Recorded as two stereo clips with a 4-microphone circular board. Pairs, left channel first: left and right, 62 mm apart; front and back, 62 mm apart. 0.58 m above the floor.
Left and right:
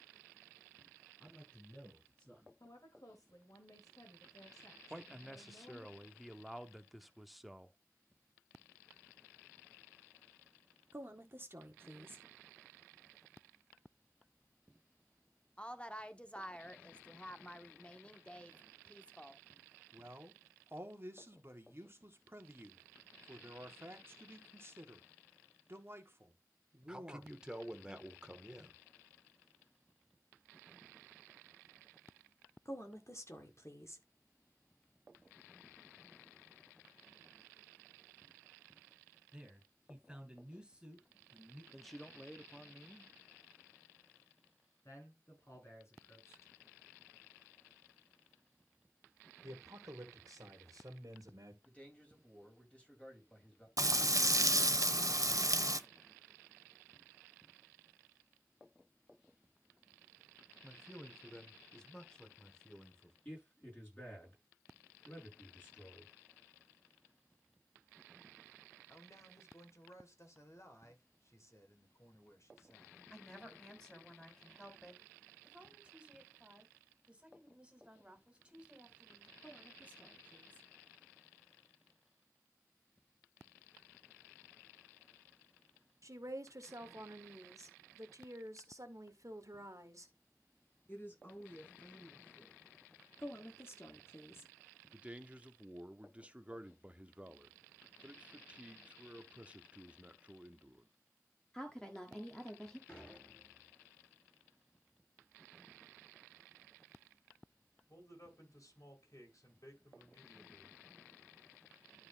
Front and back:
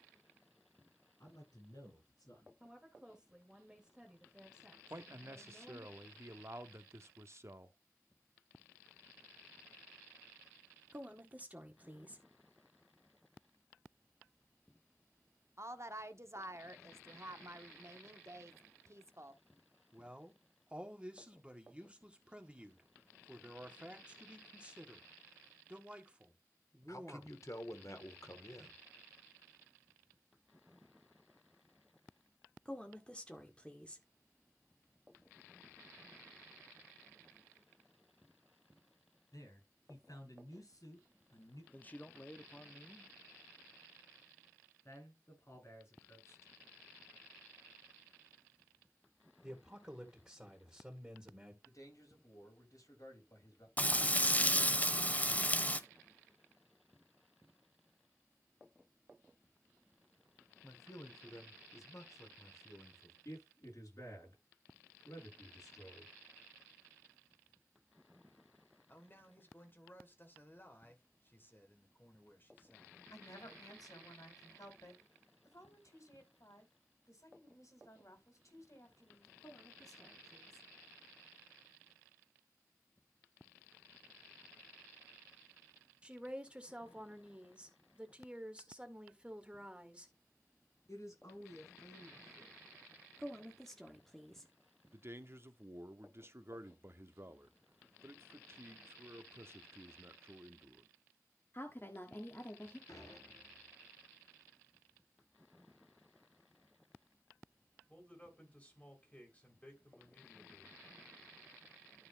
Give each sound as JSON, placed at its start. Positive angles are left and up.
{"t": 1.2, "sound": "a man speaking", "azimuth_deg": 15, "distance_m": 9.0}
{"t": 2.6, "sound": "a woman speaking", "azimuth_deg": 100, "distance_m": 1.9}
{"t": 4.9, "sound": "a man speaking", "azimuth_deg": 180, "distance_m": 0.9}
{"t": 10.9, "sound": "a woman speaking", "azimuth_deg": -125, "distance_m": 1.7}
{"t": 15.6, "sound": "a woman speaking", "azimuth_deg": 155, "distance_m": 0.9}
{"t": 19.9, "sound": "a man speaking", "azimuth_deg": -115, "distance_m": 1.6}
{"t": 26.9, "sound": "a man speaking", "azimuth_deg": -15, "distance_m": 1.5}
{"t": 32.6, "sound": "a woman speaking", "azimuth_deg": 70, "distance_m": 1.8}
{"t": 39.3, "sound": "a man speaking", "azimuth_deg": -10, "distance_m": 3.0}
{"t": 41.7, "sound": "a man speaking", "azimuth_deg": 5, "distance_m": 0.6}
{"t": 44.9, "sound": "a man speaking", "azimuth_deg": 45, "distance_m": 6.0}
{"t": 49.4, "sound": "a man speaking", "azimuth_deg": -110, "distance_m": 2.5}
{"t": 51.6, "sound": "a man speaking", "azimuth_deg": 20, "distance_m": 4.0}
{"t": 53.8, "sound": "frying", "azimuth_deg": -65, "distance_m": 0.8}
{"t": 60.6, "sound": "a man speaking", "azimuth_deg": 10, "distance_m": 1.8}
{"t": 63.2, "sound": "a man speaking", "azimuth_deg": 30, "distance_m": 7.5}
{"t": 68.9, "sound": "a man speaking", "azimuth_deg": 55, "distance_m": 2.5}
{"t": 73.1, "sound": "a woman speaking", "azimuth_deg": 10, "distance_m": 4.5}
{"t": 75.4, "sound": "a woman speaking", "azimuth_deg": -20, "distance_m": 2.5}
{"t": 79.4, "sound": "a woman speaking", "azimuth_deg": 25, "distance_m": 4.5}
{"t": 86.0, "sound": "a woman speaking", "azimuth_deg": -110, "distance_m": 1.8}
{"t": 90.9, "sound": "a woman speaking", "azimuth_deg": 35, "distance_m": 4.5}
{"t": 93.2, "sound": "a woman speaking", "azimuth_deg": 85, "distance_m": 1.4}
{"t": 94.9, "sound": "a man speaking", "azimuth_deg": -150, "distance_m": 0.9}
{"t": 101.5, "sound": "a woman speaking", "azimuth_deg": 15, "distance_m": 1.3}
{"t": 102.9, "sound": "dishes clattering", "azimuth_deg": 25, "distance_m": 6.0}
{"t": 107.9, "sound": "a man speaking", "azimuth_deg": 65, "distance_m": 3.0}